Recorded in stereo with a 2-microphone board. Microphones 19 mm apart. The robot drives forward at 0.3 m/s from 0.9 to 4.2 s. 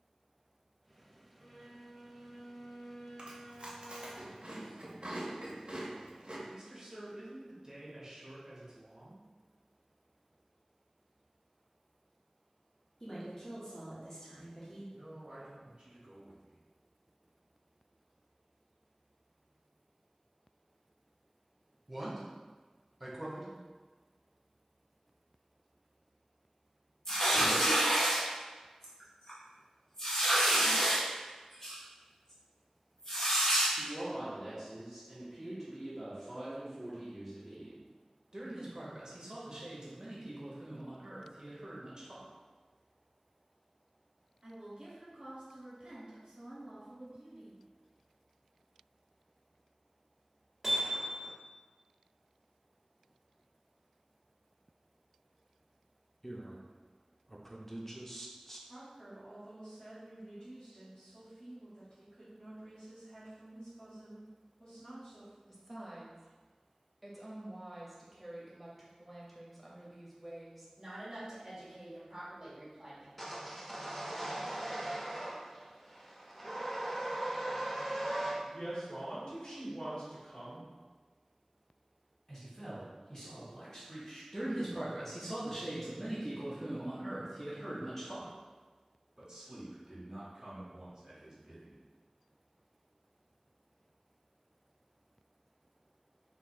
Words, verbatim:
Mister Servant, a day as short as it's long? He might have killed Saul at this time, but he... No, I don't want you to go with me. What? I cried. He wore eyeglasses and appeared to be about five and forty years of age. During his progress, he saw the shades of many people of whom on earth he had heard much talk. I will give her cause to repent of so unlawful a beauty. Here, a prodigious... Harker, although sadly reduced and so feeble that he could not raise his head from his bosom, was not so... Besides, it's unwise to carry electric lanterns under these waves. Not enough to educate him properly, replied Henry. Yes, Aunt, if she wants to come. As he fell, he saw a black streak. During his progress, he saw the shades of many people of whom on earth he had heard much talk. But sleep did not come at once at his bidding.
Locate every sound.
1.4 s a violin: 30° left (ahead or behind), 1.3 m; by 4.2 s 50° left (ahead or behind), 0.9 m
3.2 s chewing: 55° right (ahead or behind), 0.7 m
6.5 s a man speaking: 25° right (ahead or behind), 0.9 m
13.0 s a woman speaking: 30° left (ahead or behind), 1.0 m
14.9 s a man speaking: 50° right (ahead or behind), 1.6 m
21.9 s a man speaking: 5° right (ahead or behind), 0.7 m
27.1 s tearing paper: 30° left (ahead or behind), 0.9 m
33.8 s a woman speaking: 5° right (ahead or behind), 1.0 m
38.3 s a man speaking: 35° right (ahead or behind), 0.9 m
44.4 s a woman speaking: 50° right (ahead or behind), 1.6 m
50.6 s hammering: 5° right (ahead or behind), 1.6 m
56.2 s a man speaking: 15° left (ahead or behind), 0.5 m
58.7 s a woman speaking: 55° left (ahead or behind), 1.8 m
65.5 s a woman speaking: 5° left (ahead or behind), 0.8 m
70.8 s a woman speaking: 25° right (ahead or behind), 1.5 m
73.2 s sawing: 10° left (ahead or behind), 0.7 m
78.4 s a woman speaking: 55° left (ahead or behind), 1.4 m
82.3 s a man speaking: 30° left (ahead or behind), 1.5 m
84.3 s a man speaking: 20° left (ahead or behind), 0.8 m
89.2 s a man speaking: 30° right (ahead or behind), 1.5 m